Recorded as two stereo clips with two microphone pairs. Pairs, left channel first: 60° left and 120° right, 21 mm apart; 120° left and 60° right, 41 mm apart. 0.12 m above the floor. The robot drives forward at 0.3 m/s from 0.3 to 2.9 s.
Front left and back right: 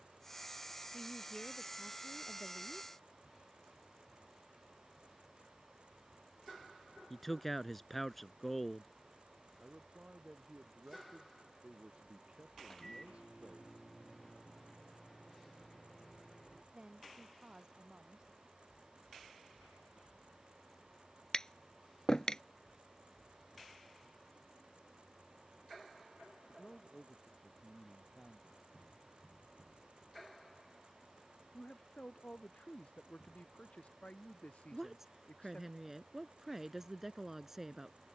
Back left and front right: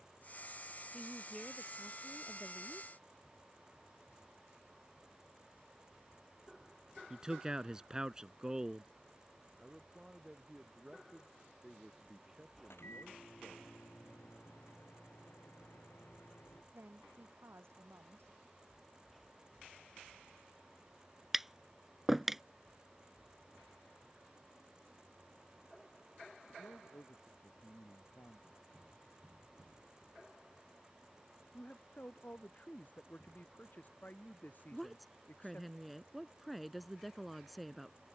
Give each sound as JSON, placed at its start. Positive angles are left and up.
{"t": 0.9, "sound": "a woman speaking", "azimuth_deg": 25}
{"t": 7.1, "sound": "a man speaking", "azimuth_deg": -15}
{"t": 9.6, "sound": "a man speaking", "azimuth_deg": -140}
{"t": 12.6, "sound": "a microwave", "azimuth_deg": 135}
{"t": 16.7, "sound": "a woman speaking", "azimuth_deg": -70}
{"t": 21.3, "sound": "tapping", "azimuth_deg": 20}
{"t": 26.5, "sound": "a man speaking", "azimuth_deg": 125}
{"t": 31.5, "sound": "a man speaking", "azimuth_deg": 70}
{"t": 34.7, "sound": "a woman speaking", "azimuth_deg": -155}